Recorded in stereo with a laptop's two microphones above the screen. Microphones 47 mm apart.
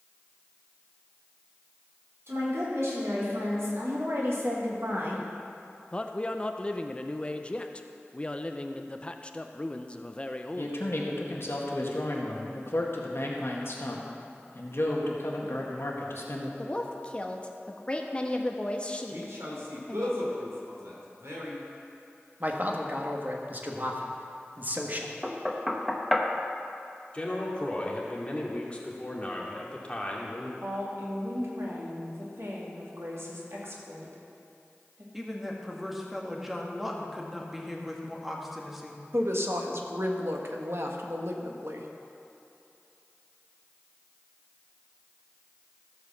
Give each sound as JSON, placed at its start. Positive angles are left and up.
{"t": 2.3, "sound": "a woman speaking", "side_deg": -80, "distance_m": 4.0}
{"t": 5.9, "sound": "a man speaking", "side_deg": 25, "distance_m": 0.6}
{"t": 10.6, "sound": "a man speaking", "side_deg": 65, "distance_m": 1.7}
{"t": 16.6, "sound": "a woman speaking", "side_deg": 25, "distance_m": 1.0}
{"t": 19.1, "sound": "a man speaking", "side_deg": -80, "distance_m": 3.0}
{"t": 22.4, "sound": "a man speaking", "side_deg": -40, "distance_m": 1.5}
{"t": 25.2, "sound": "knocking", "side_deg": -5, "distance_m": 0.6}
{"t": 27.1, "sound": "a man speaking", "side_deg": 25, "distance_m": 2.5}
{"t": 30.6, "sound": "a woman speaking", "side_deg": -70, "distance_m": 2.5}
{"t": 35.1, "sound": "a woman speaking", "side_deg": -5, "distance_m": 1.8}
{"t": 39.1, "sound": "a woman speaking", "side_deg": -65, "distance_m": 1.0}